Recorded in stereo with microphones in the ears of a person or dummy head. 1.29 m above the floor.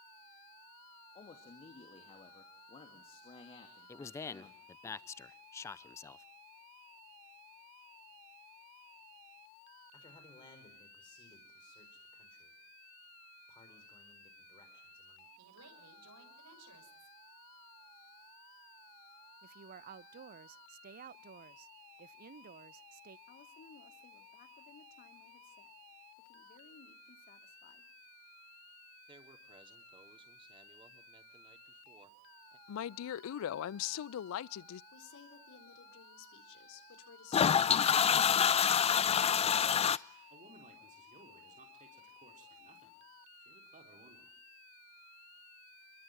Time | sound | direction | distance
1.1 | a man speaking | 25° left (ahead or behind) | 2.5 m
3.9 | a man speaking | 15° left (ahead or behind) | 0.7 m
9.9 | a man speaking | 20° left (ahead or behind) | 4.5 m
15.4 | a woman speaking | 85° right | 7 m
19.4 | a woman speaking | 50° right (ahead or behind) | 0.6 m
23.3 | a woman speaking | 40° left (ahead or behind) | 2.5 m
29.1 | a man speaking | 25° right (ahead or behind) | 3 m
32.7 | a woman speaking | 80° left | 0.6 m
34.9 | a woman speaking | 60° left (ahead or behind) | 4 m
37.3 | a toilet flushing | 25° left (ahead or behind) | 0.5 m
40.3 | a man speaking | 40° right (ahead or behind) | 3.5 m